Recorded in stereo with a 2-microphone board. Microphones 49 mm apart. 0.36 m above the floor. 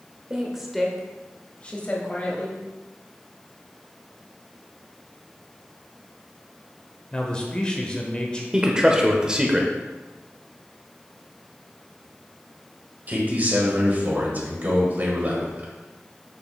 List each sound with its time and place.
0.3 s a woman speaking: 20° right (ahead or behind), 0.8 m; by 2.6 s 35° left (ahead or behind), 1.9 m
7.1 s a man speaking: 20° left (ahead or behind), 1.0 m
8.5 s a man speaking: 20° right (ahead or behind), 0.8 m
13.1 s a man speaking: 40° right (ahead or behind), 1.7 m